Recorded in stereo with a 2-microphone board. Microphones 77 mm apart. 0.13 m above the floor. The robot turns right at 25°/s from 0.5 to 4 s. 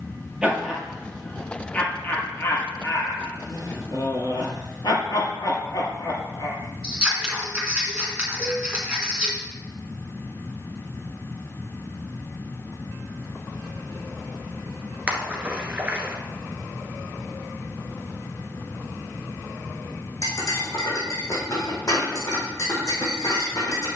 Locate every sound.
0.4 s laughter: 10° right (ahead or behind), 3 m; by 6.6 s 65° left (ahead or behind), 3 m
6.8 s scissors: 15° right (ahead or behind), 1.8 m
8.4 s a cowbell: 80° left, 4 m
15.1 s a splash: 20° right (ahead or behind), 1.4 m
20.2 s cutlery clinking: 45° left (ahead or behind), 3.5 m